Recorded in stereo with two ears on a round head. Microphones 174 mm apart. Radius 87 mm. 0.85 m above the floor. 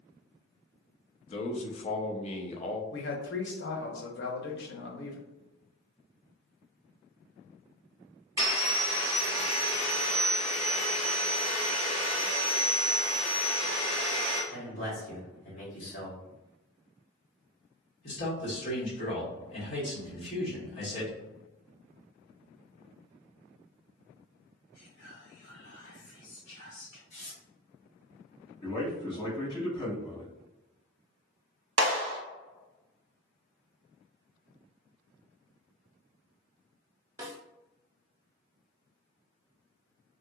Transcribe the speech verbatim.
Those who follow me all... We had three styles of valediction on leaving. And bless you, and make you so. You stopped the strange girl and hid some confusion. I said, Enough is just... Your life is likely to depend upon it.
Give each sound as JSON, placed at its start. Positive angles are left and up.
{"t": 1.3, "sound": "a man speaking", "side_deg": 35, "distance_m": 0.5}
{"t": 2.9, "sound": "a man speaking", "side_deg": 60, "distance_m": 0.8}
{"t": 8.4, "sound": "sawing", "side_deg": -15, "distance_m": 1.8}
{"t": 14.5, "sound": "a man speaking", "side_deg": 35, "distance_m": 1.6}
{"t": 18.0, "sound": "a man speaking", "side_deg": 35, "distance_m": 1.8}
{"t": 24.8, "sound": "whispering", "side_deg": 65, "distance_m": 1.9}
{"t": 27.1, "sound": "tearing paper", "side_deg": 35, "distance_m": 1.7}
{"t": 28.6, "sound": "a man speaking", "side_deg": 25, "distance_m": 0.8}
{"t": 31.8, "sound": "a clap", "side_deg": -70, "distance_m": 0.7}
{"t": 37.2, "sound": "a snare drum", "side_deg": -20, "distance_m": 0.6}